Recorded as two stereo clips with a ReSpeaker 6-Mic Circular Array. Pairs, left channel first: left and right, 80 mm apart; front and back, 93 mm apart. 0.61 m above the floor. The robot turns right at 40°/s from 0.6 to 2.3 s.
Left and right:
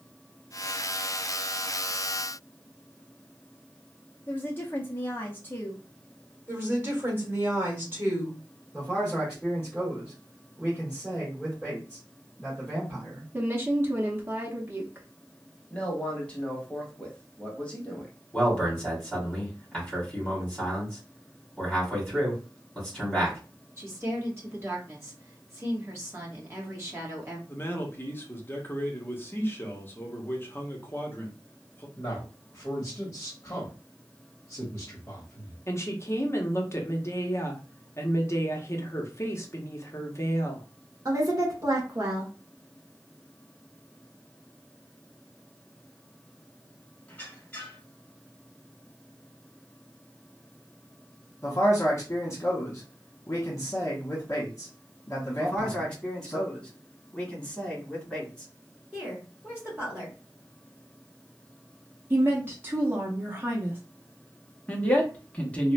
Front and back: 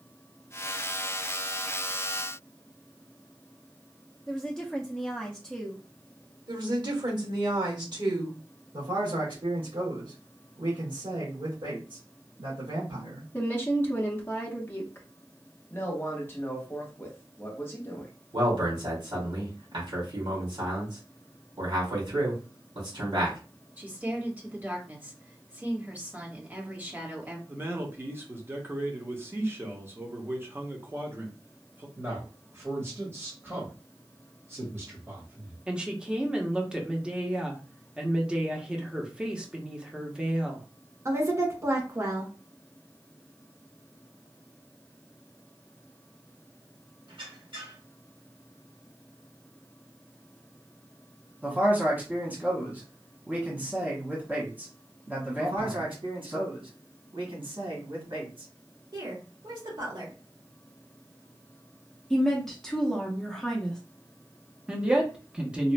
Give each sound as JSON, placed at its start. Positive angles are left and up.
{"t": 4.3, "sound": "a woman speaking", "azimuth_deg": 75, "distance_m": 0.6}
{"t": 6.5, "sound": "a woman speaking", "azimuth_deg": -150, "distance_m": 1.4}
{"t": 8.7, "sound": "a man speaking", "azimuth_deg": -170, "distance_m": 2.0}
{"t": 13.3, "sound": "a woman speaking", "azimuth_deg": -50, "distance_m": 0.7}
{"t": 15.7, "sound": "a man speaking", "azimuth_deg": 35, "distance_m": 1.1}
{"t": 18.3, "sound": "a man speaking", "azimuth_deg": 180, "distance_m": 2.5}
{"t": 23.8, "sound": "a woman speaking", "azimuth_deg": -120, "distance_m": 1.3}
{"t": 27.5, "sound": "a man speaking", "azimuth_deg": 130, "distance_m": 0.8}
{"t": 32.0, "sound": "a man speaking", "azimuth_deg": 145, "distance_m": 1.2}
{"t": 35.7, "sound": "a woman speaking", "azimuth_deg": 105, "distance_m": 0.7}
{"t": 41.0, "sound": "a woman speaking", "azimuth_deg": -130, "distance_m": 1.5}
{"t": 47.1, "sound": "a squeak", "azimuth_deg": 160, "distance_m": 1.2}
{"t": 51.4, "sound": "a man speaking", "azimuth_deg": 115, "distance_m": 1.1}
{"t": 55.4, "sound": "a man speaking", "azimuth_deg": 170, "distance_m": 1.9}
{"t": 58.9, "sound": "a woman speaking", "azimuth_deg": -160, "distance_m": 2.0}
{"t": 62.1, "sound": "a woman speaking", "azimuth_deg": -80, "distance_m": 0.8}
{"t": 64.7, "sound": "a man speaking", "azimuth_deg": 125, "distance_m": 0.8}